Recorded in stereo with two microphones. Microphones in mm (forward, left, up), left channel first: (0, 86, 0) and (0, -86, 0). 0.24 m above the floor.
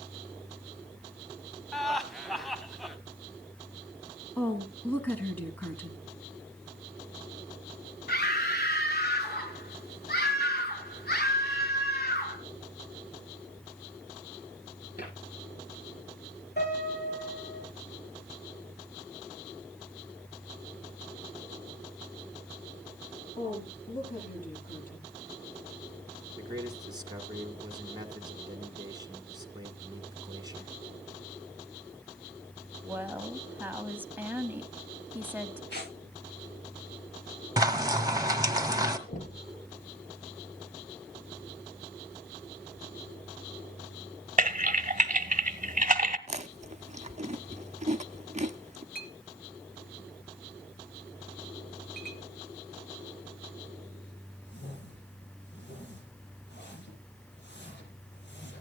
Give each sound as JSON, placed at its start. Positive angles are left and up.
{"t": 1.7, "sound": "laughter", "side_deg": 0, "distance_m": 1.2}
{"t": 4.4, "sound": "a woman speaking", "side_deg": 10, "distance_m": 3.0}
{"t": 8.1, "sound": "a scream", "side_deg": 65, "distance_m": 2.5}
{"t": 15.0, "sound": "a cupboard door", "side_deg": 55, "distance_m": 9.5}
{"t": 16.6, "sound": "a piano", "side_deg": 65, "distance_m": 8.0}
{"t": 23.4, "sound": "a woman speaking", "side_deg": 50, "distance_m": 7.5}
{"t": 26.4, "sound": "a man speaking", "side_deg": -25, "distance_m": 1.7}
{"t": 32.8, "sound": "a woman speaking", "side_deg": -10, "distance_m": 1.2}
{"t": 35.7, "sound": "tearing paper", "side_deg": 75, "distance_m": 9.5}
{"t": 37.6, "sound": "frying", "side_deg": -20, "distance_m": 1.6}
{"t": 39.1, "sound": "knocking", "side_deg": 45, "distance_m": 3.5}
{"t": 44.4, "sound": "typing on a keyboard", "side_deg": -45, "distance_m": 1.0}
{"t": 46.3, "sound": "chewing", "side_deg": -40, "distance_m": 0.6}
{"t": 49.0, "sound": "a clink", "side_deg": 60, "distance_m": 2.0}
{"t": 54.4, "sound": "a whoosh", "side_deg": 75, "distance_m": 7.0}